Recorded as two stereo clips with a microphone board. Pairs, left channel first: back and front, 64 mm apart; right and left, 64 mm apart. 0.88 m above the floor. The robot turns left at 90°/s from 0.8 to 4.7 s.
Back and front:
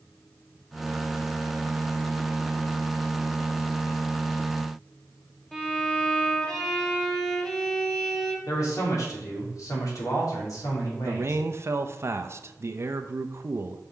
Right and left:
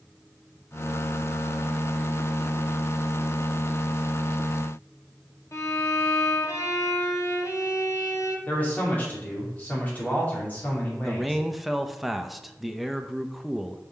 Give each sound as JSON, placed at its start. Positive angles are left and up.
{"t": 5.5, "sound": "a violin", "azimuth_deg": -100, "distance_m": 1.3}
{"t": 8.5, "sound": "a man speaking", "azimuth_deg": -155, "distance_m": 2.5}
{"t": 11.1, "sound": "a man speaking", "azimuth_deg": 5, "distance_m": 0.6}